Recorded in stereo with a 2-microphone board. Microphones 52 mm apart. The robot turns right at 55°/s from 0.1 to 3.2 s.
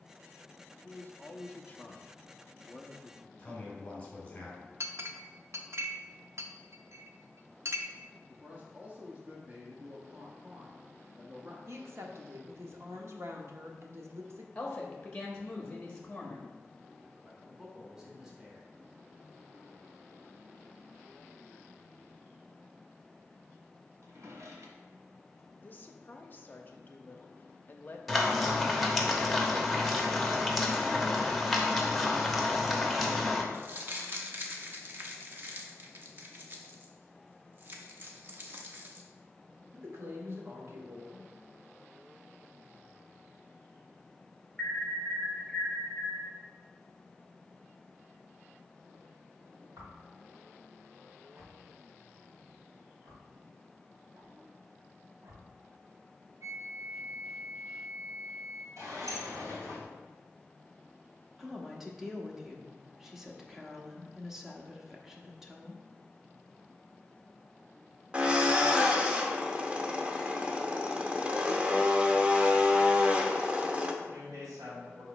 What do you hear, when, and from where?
0.8 s a man speaking: 60° left, 0.6 m; by 3.3 s 170° right, 0.6 m
3.4 s a man speaking: 25° left (ahead or behind), 3 m
4.8 s a clink: 55° right (ahead or behind), 0.5 m
8.3 s a man speaking: 35° right (ahead or behind), 0.9 m
11.7 s a woman speaking: 55° right (ahead or behind), 1.0 m
14.6 s a man speaking: 20° left (ahead or behind), 1.2 m
17.2 s a man speaking: 10° right (ahead or behind), 2.0 m
24.0 s a drawer: 80° right, 1.3 m
25.6 s a woman speaking: 35° left (ahead or behind), 0.7 m
28.1 s frying: centre (ahead or behind), 0.9 m
33.5 s crumpling: 40° right (ahead or behind), 0.9 m
39.7 s a man speaking: 60° right (ahead or behind), 1.7 m
44.6 s an alarm: 10° left (ahead or behind), 3 m
49.8 s a whoosh: 80° right, 2.5 m
56.4 s a flute: 75° right (ahead or behind), 0.6 m
58.8 s a sliding door: 70° right (ahead or behind), 2.5 m
61.4 s a woman speaking: 5° right (ahead or behind), 0.9 m
68.1 s a drill: 20° right (ahead or behind), 0.7 m
74.0 s a man speaking: 75° right (ahead or behind), 3 m